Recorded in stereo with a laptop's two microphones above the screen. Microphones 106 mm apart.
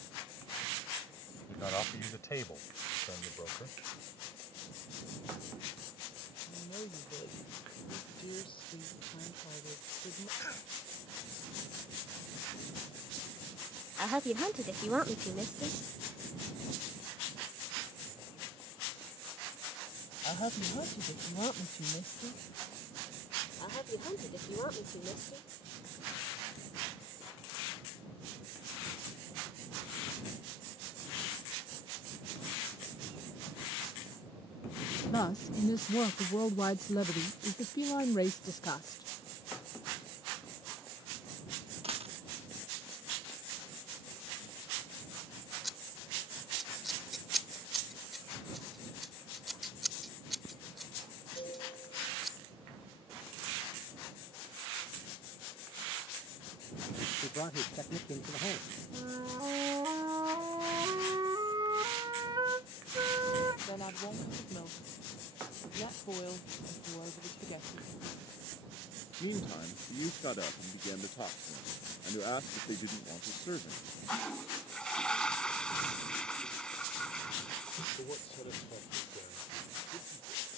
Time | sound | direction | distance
1.5 | a man speaking | 25° left (ahead or behind) | ?
6.5 | a woman speaking | 55° left (ahead or behind) | ?
10.4 | a cough | 25° left (ahead or behind) | ?
14.0 | a woman speaking | 10° right (ahead or behind) | ?
20.2 | a woman speaking | 60° left (ahead or behind) | ?
23.6 | a woman speaking | 50° left (ahead or behind) | ?
35.1 | a woman speaking | 35° left (ahead or behind) | ?
41.8 | a dropped coin | 65° right (ahead or behind) | ?
45.6 | scissors | centre (ahead or behind) | ?
51.4 | a chime | 55° left (ahead or behind) | ?
57.2 | a man speaking | 45° left (ahead or behind) | ?
58.9 | a flute | 45° right (ahead or behind) | ?
63.7 | a woman speaking | 55° left (ahead or behind) | ?
69.2 | a man speaking | 45° left (ahead or behind) | ?
74.1 | a toilet flushing | 10° left (ahead or behind) | ?
78.0 | a man speaking | 80° left | ?